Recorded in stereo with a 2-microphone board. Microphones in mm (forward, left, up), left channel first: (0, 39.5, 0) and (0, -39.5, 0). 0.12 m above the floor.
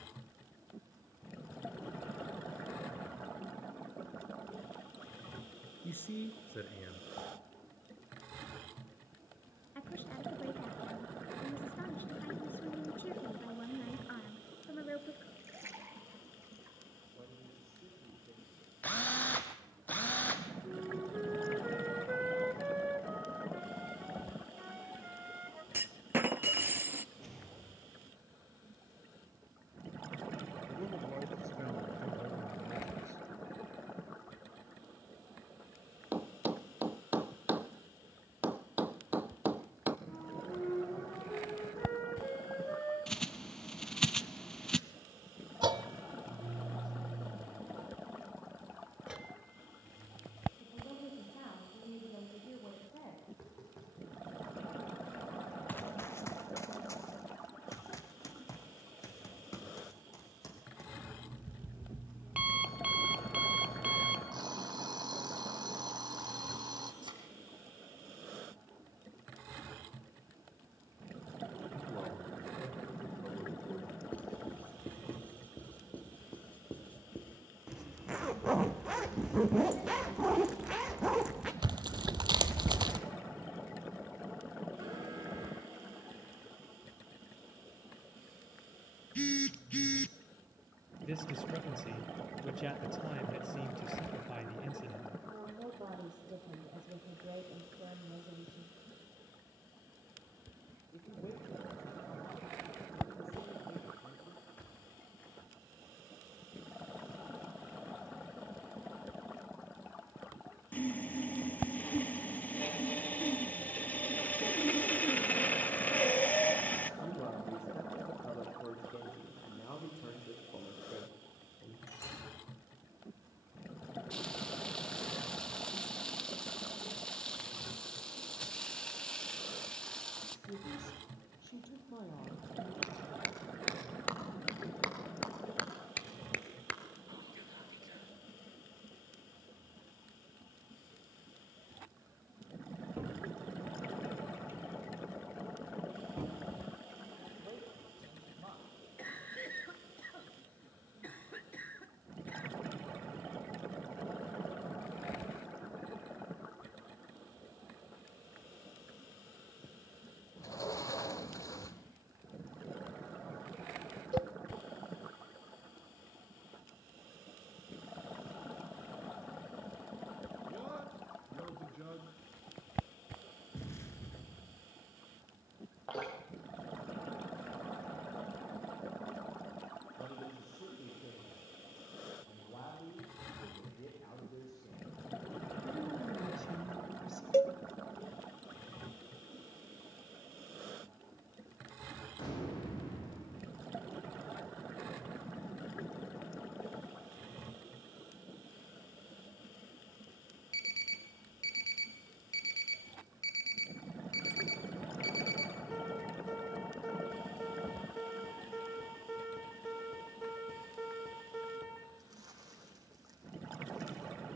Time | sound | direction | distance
5.8 | a man speaking | 25° left (ahead or behind) | 1.3 m
7.2 | dishes clattering | 80° left | 7 m
9.8 | a woman speaking | 25° left (ahead or behind) | 1.5 m
15.4 | a splash | 30° right (ahead or behind) | 2.5 m
17.2 | a man speaking | 35° right (ahead or behind) | 6 m
18.8 | a drill | 25° left (ahead or behind) | 2 m
20.6 | a flute | 15° right (ahead or behind) | 1.2 m
25.7 | a clunk | 25° right (ahead or behind) | 0.6 m
27.1 | a whoosh | 5° left (ahead or behind) | 1.8 m
30.7 | a man speaking | 40° right (ahead or behind) | 1.5 m
36.1 | a thud | 25° right (ahead or behind) | 0.6 m
40.1 | a flute | 45° left (ahead or behind) | 9 m
43.1 | a bird | 5° left (ahead or behind) | 0.7 m
45.6 | a bell | 70° right (ahead or behind) | 0.7 m
49.1 | a bell | 10° right (ahead or behind) | 1.5 m
50.6 | a woman speaking | 55° left (ahead or behind) | 7 m
53.3 | tapping | 30° left (ahead or behind) | 8.5 m
55.7 | running footsteps | 25° left (ahead or behind) | 0.6 m
60.9 | an alarm clock | 20° right (ahead or behind) | 1.8 m
64.3 | an alarm clock | 65° right (ahead or behind) | 2.5 m
67.0 | a thud | 80° right | 3 m
71.7 | a man speaking | 15° left (ahead or behind) | 6 m
74.1 | writing | 20° left (ahead or behind) | 3 m
77.7 | a zipper | 10° right (ahead or behind) | 2.0 m
81.6 | tearing paper | 70° right (ahead or behind) | 1.1 m
84.8 | an alarm | 50° right (ahead or behind) | 6 m
89.2 | a phone buzzing | 20° left (ahead or behind) | 0.7 m
91.0 | a man speaking | 10° right (ahead or behind) | 2.5 m
95.3 | a woman speaking | 60° right (ahead or behind) | 3.5 m
100.9 | a man speaking | 40° left (ahead or behind) | 2.5 m
104.6 | a squeak | 20° left (ahead or behind) | 5 m
110.7 | sawing | 20° left (ahead or behind) | 0.7 m
117.0 | a man speaking | 30° left (ahead or behind) | 5.5 m
121.9 | a clink | 45° left (ahead or behind) | 4.5 m
124.1 | frying | 10° left (ahead or behind) | 0.9 m
130.5 | a woman speaking | 60° left (ahead or behind) | 3.5 m
132.8 | a clap | 20° left (ahead or behind) | 1.5 m
137.1 | whispering | 55° right (ahead or behind) | 2.5 m
143.0 | a cupboard door | 30° right (ahead or behind) | 3.5 m
147.2 | a man speaking | 75° right (ahead or behind) | 6 m
149.0 | a cough | 20° left (ahead or behind) | 1.7 m
160.4 | a sliding door | 45° left (ahead or behind) | 0.7 m
164.1 | a cowbell | 75° right (ahead or behind) | 1.1 m
170.5 | a man speaking | 15° right (ahead or behind) | 1.9 m
173.5 | an explosion | 35° left (ahead or behind) | 1.0 m
175.9 | dripping | 15° left (ahead or behind) | 8 m
180.0 | a man speaking | 50° left (ahead or behind) | 6 m
185.6 | a woman speaking | centre (ahead or behind) | 6 m
187.3 | a cowbell | 35° left (ahead or behind) | 0.6 m
192.2 | an explosion | 70° left (ahead or behind) | 10 m
200.5 | an alarm | 50° left (ahead or behind) | 1.6 m
205.7 | an alarm | 5° left (ahead or behind) | 7.5 m
212.0 | crumpling | 50° right (ahead or behind) | 6 m